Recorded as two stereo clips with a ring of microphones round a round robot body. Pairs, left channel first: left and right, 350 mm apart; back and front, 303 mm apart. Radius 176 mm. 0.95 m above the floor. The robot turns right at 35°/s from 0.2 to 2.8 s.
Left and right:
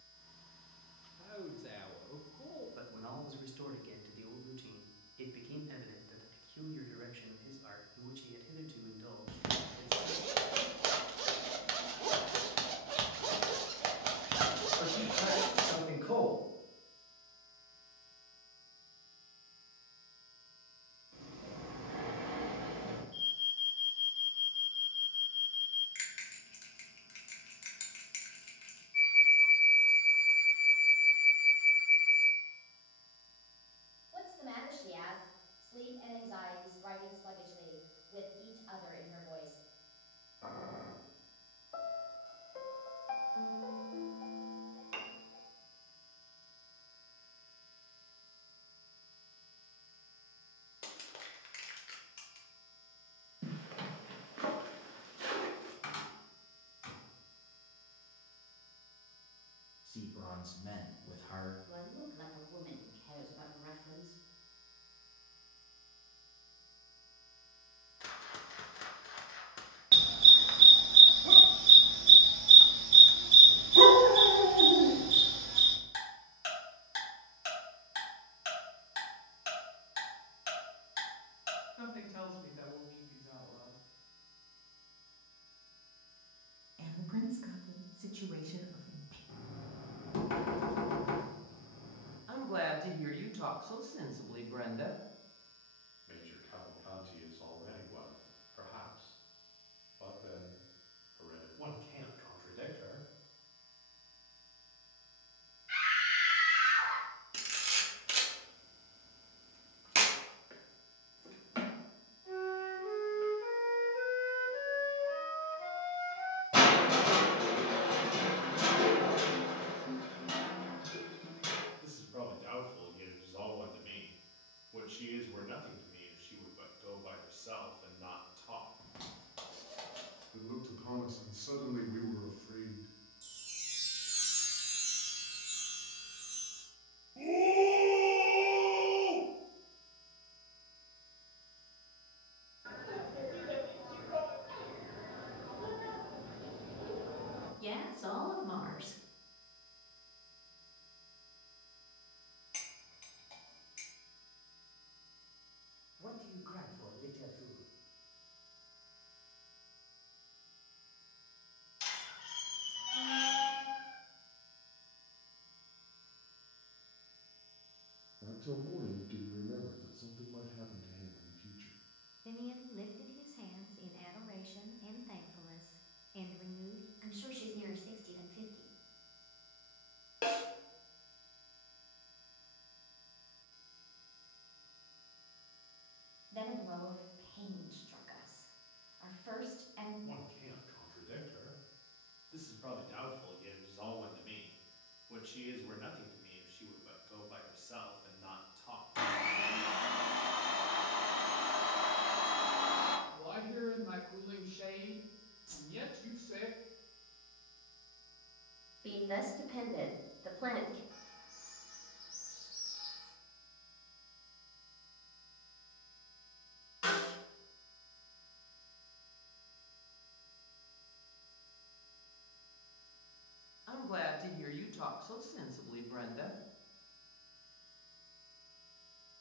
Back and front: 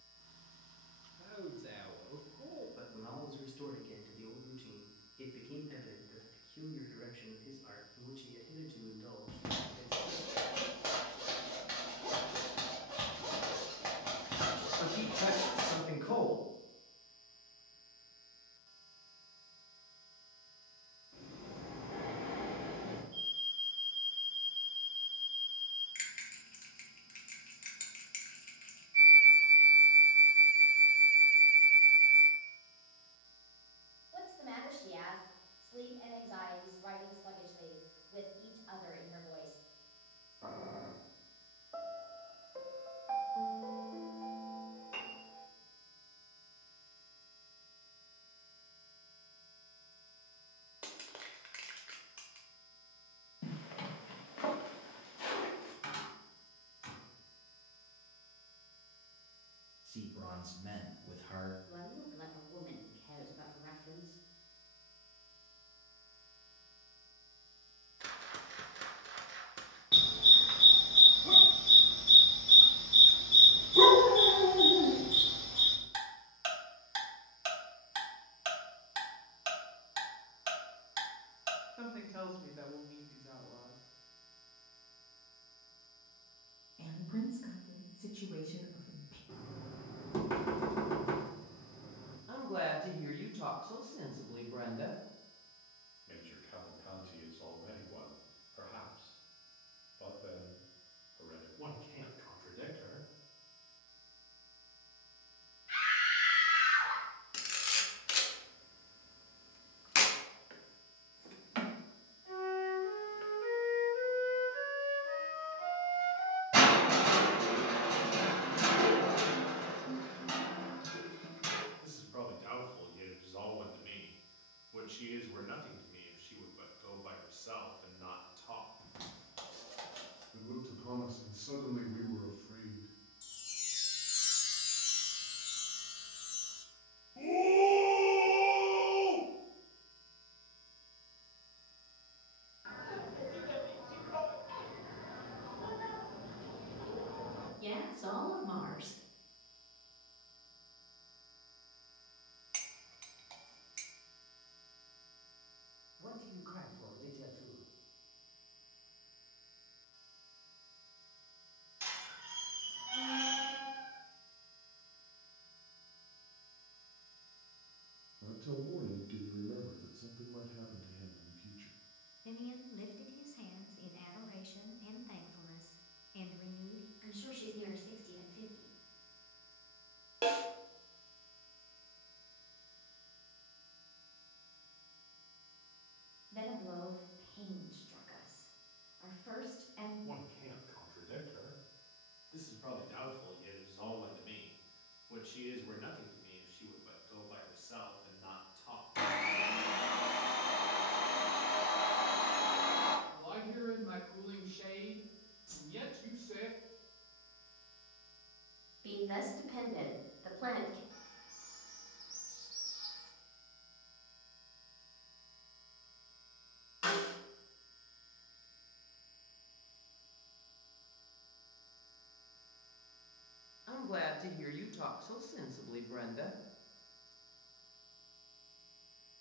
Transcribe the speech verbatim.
Toad's hour, of course. But when all was restored again to the old routine, it became evident that the peculiar direction of his art in which he had hitherto indulged had scarcely What you touched is something cold. What's the matter, she asked, sleep and anxiety striding sluggishly with each other in her voice. Sea bronzed men with hard... Do I look like a woman who cares about reference? Something tells me that we'll meet these outlaws. Aaron Scotland, situation of I'm glad to hear you talk so sensibly, Brenda. Major Cavalcanti is already well, perhaps. But then, hereditary. One can't contradict her. This is probably doubtful, yet it is all one to me. What she is were nothing to me if she would but go by herself and not talk. It looked upon us, and suddenly we were afraid. Yes, all of Mars. What do you cry for, little fool? Until morning, Gideon remembered that something might happen to him in the future. Simeon lifted his hands in adoration and thankfulness and renewed. I'm sure she's nearer sixty than fifty. Then a blow of pain struck us. Our first and... One can't contradict her. This is probably doubtful, yet it is all one to me. What she is were nothing to me if she would but go by herself and not talk. Lie here in my cooling shade, and yet you say... Being thus dependent, the plant... I'm glad to hear you talk so sensibly, Brenda.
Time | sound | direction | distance
1.2 | a man speaking | 15° right | 0.6 m
2.8 | a man speaking | 95° right | 0.9 m
9.3 | a zipper | 85° right | 0.6 m
14.8 | a man speaking | 165° right | 1.3 m
21.1 | breathing | 130° right | 0.9 m
23.1 | an alarm | straight ahead | 2 m
25.9 | a bell | 115° left | 0.9 m
28.9 | a flute | 60° left | 0.7 m
34.1 | a woman speaking | 10° right | 2 m
40.4 | boiling | 75° left | 1.0 m
41.7 | a piano | 80° left | 0.6 m
44.9 | a piano | 100° right | 0.6 m
50.8 | crushing | 75° left | 0.7 m
53.4 | a zipper | 145° right | 0.6 m
55.8 | a cupboard door | 60° left | 2 m
59.9 | a man speaking | 30° left | 0.6 m
61.7 | a woman speaking | 75° right | 1.0 m
68.0 | a whoosh | 45° left | 0.5 m
69.9 | a dog barking | 95° right | 0.8 m
75.9 | ticking | 25° left | 1.6 m
81.8 | a woman speaking | 85° left | 1.3 m
86.8 | a woman speaking | 120° right | 0.7 m
89.3 | knocking | 100° left | 1.1 m
92.3 | a woman speaking | 65° right | 0.6 m
96.1 | a man speaking | 115° left | 1.3 m
101.6 | a man speaking | 55° right | 1.2 m
105.7 | a scream | 170° left | 1.6 m
107.3 | a camera shutter | 160° right | 0.5 m
110.5 | a drawer | 10° right | 0.7 m
112.2 | a flute | 15° left | 2.0 m
116.5 | crushing | 15° right | 2 m
121.8 | a man speaking | 20° right | 1.2 m
128.8 | a zipper | 5° right | 1.3 m
130.3 | a man speaking | 65° right | 1.3 m
133.2 | a chime | 165° right | 0.5 m
137.2 | a scream | 140° right | 0.7 m
142.7 | laughter | 165° right | 1.2 m
147.6 | a woman speaking | 65° left | 2 m
152.5 | cutlery clinking | 20° left | 0.5 m
156.0 | a man speaking | 5° right | 1.1 m
161.8 | a squeak | 85° left | 0.5 m
168.2 | a man speaking | 15° right | 0.5 m
172.2 | a woman speaking | 175° left | 0.6 m
177.0 | a woman speaking | 125° right | 1.4 m
180.2 | a snare drum | 50° left | 0.6 m
186.3 | a woman speaking | 90° right | 1.4 m
190.0 | a man speaking | 40° right | 1.0 m
192.3 | a man speaking | straight behind | 1.5 m
198.9 | a blender | 135° left | 0.6 m
203.1 | a woman speaking | 10° left | 1.3 m
205.5 | a whoosh | 40° right | 0.7 m
208.8 | a woman speaking | 15° right | 1.4 m
210.9 | a bird | 70° left | 2 m
216.8 | a snare drum | 140° left | 1.2 m
223.7 | a woman speaking | 130° left | 0.7 m